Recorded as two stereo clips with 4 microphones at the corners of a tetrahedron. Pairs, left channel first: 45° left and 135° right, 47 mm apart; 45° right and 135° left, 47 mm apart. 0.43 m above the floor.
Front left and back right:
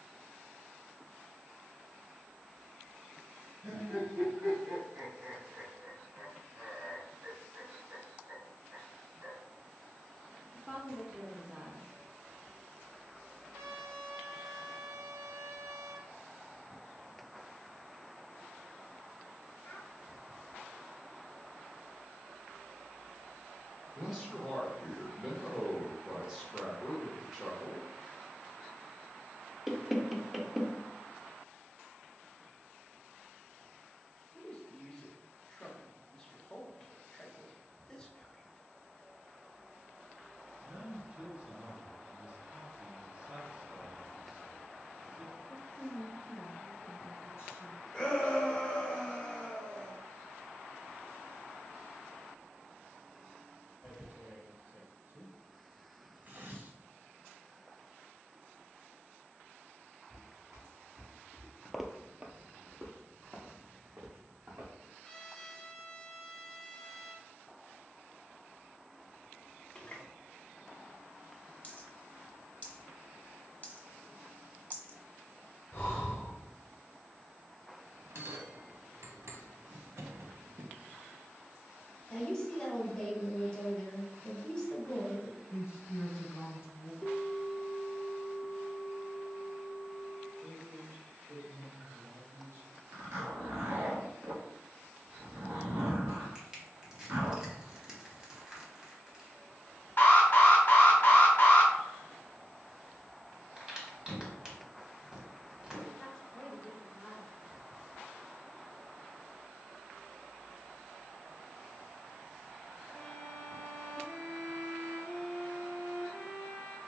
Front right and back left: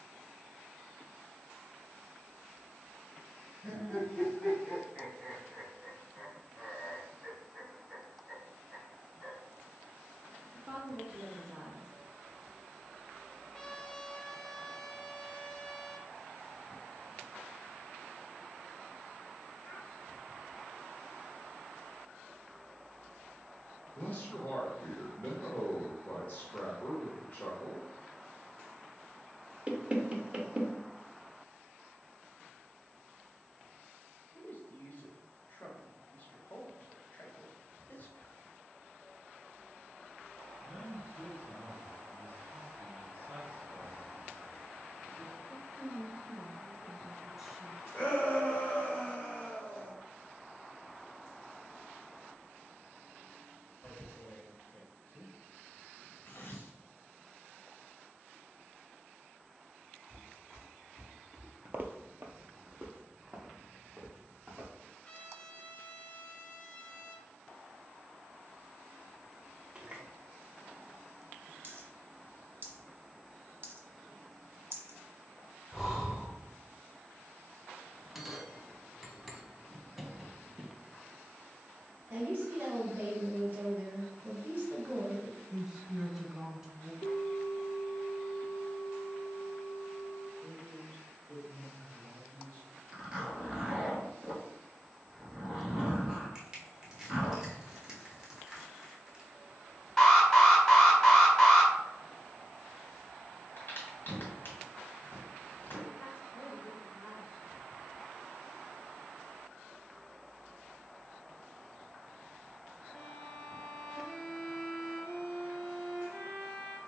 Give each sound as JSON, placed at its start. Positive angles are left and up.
{"t": 3.6, "sound": "laughter", "azimuth_deg": -120, "distance_m": 1.9}
{"t": 10.5, "sound": "a woman speaking", "azimuth_deg": 170, "distance_m": 0.9}
{"t": 13.5, "sound": "a trumpet", "azimuth_deg": -120, "distance_m": 0.6}
{"t": 19.6, "sound": "a child speaking", "azimuth_deg": 35, "distance_m": 1.1}
{"t": 23.9, "sound": "a man speaking", "azimuth_deg": -55, "distance_m": 0.9}
{"t": 29.7, "sound": "knocking", "azimuth_deg": 145, "distance_m": 0.6}
{"t": 34.3, "sound": "a man speaking", "azimuth_deg": -30, "distance_m": 1.1}
{"t": 40.6, "sound": "a man speaking", "azimuth_deg": 170, "distance_m": 2.0}
{"t": 45.5, "sound": "a woman speaking", "azimuth_deg": 60, "distance_m": 1.4}
{"t": 47.9, "sound": "a shout", "azimuth_deg": -20, "distance_m": 1.6}
{"t": 53.8, "sound": "tearing paper", "azimuth_deg": -85, "distance_m": 1.1}
{"t": 60.1, "sound": "footsteps", "azimuth_deg": -135, "distance_m": 1.5}
{"t": 61.6, "sound": "footsteps", "azimuth_deg": 130, "distance_m": 0.5}
{"t": 65.0, "sound": "a trumpet", "azimuth_deg": -15, "distance_m": 0.6}
{"t": 69.8, "sound": "a running tap", "azimuth_deg": 90, "distance_m": 0.8}
{"t": 71.6, "sound": "a dropped coin", "azimuth_deg": 100, "distance_m": 0.8}
{"t": 75.7, "sound": "breathing", "azimuth_deg": 55, "distance_m": 1.4}
{"t": 77.9, "sound": "a bell", "azimuth_deg": -140, "distance_m": 0.6}
{"t": 82.1, "sound": "a woman speaking", "azimuth_deg": 115, "distance_m": 1.1}
{"t": 85.5, "sound": "a woman speaking", "azimuth_deg": 60, "distance_m": 1.5}
{"t": 87.0, "sound": "a bell", "azimuth_deg": -30, "distance_m": 0.5}
{"t": 90.4, "sound": "a man speaking", "azimuth_deg": -140, "distance_m": 1.8}
{"t": 92.9, "sound": "a zipper", "azimuth_deg": -150, "distance_m": 1.3}
{"t": 96.3, "sound": "crushing", "azimuth_deg": -175, "distance_m": 1.1}
{"t": 100.0, "sound": "an alarm", "azimuth_deg": 30, "distance_m": 0.9}
{"t": 103.6, "sound": "a crack", "azimuth_deg": -60, "distance_m": 1.4}
{"t": 106.0, "sound": "a woman speaking", "azimuth_deg": -40, "distance_m": 1.4}
{"t": 112.9, "sound": "a violin", "azimuth_deg": -140, "distance_m": 2.0}